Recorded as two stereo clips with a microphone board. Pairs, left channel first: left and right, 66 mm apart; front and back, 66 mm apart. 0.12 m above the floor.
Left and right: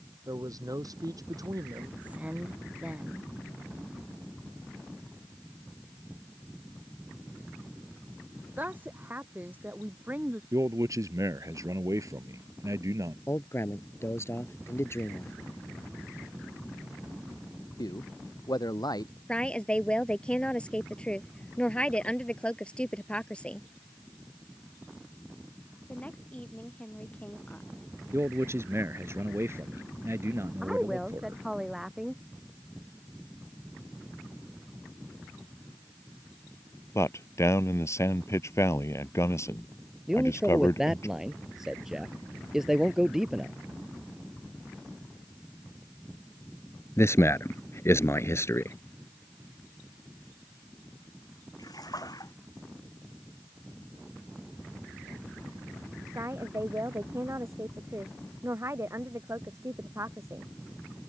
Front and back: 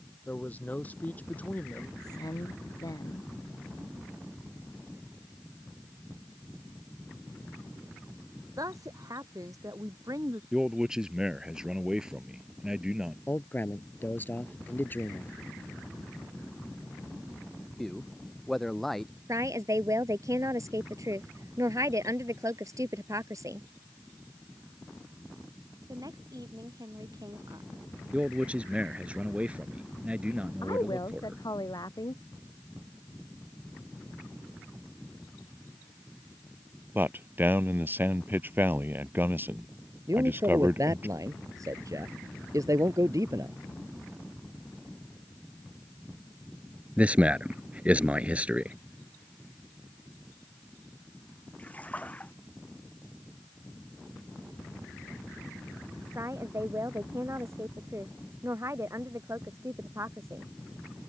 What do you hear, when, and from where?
0.3 s a man speaking: 65° right
2.0 s a woman speaking: 20° right
8.6 s a woman speaking: 155° right
10.5 s a man speaking: 105° right
13.3 s a man speaking: 50° left
17.8 s a man speaking: 85° left
19.3 s a woman speaking: 160° left
25.9 s a woman speaking: 160° left
28.1 s a man speaking: 115° right
30.6 s a woman speaking: 5° right
37.0 s a man speaking: 125° left
40.1 s a man speaking: 170° right
47.0 s a man speaking: 115° left
51.6 s a splash: 65° left
56.1 s a woman speaking: 135° right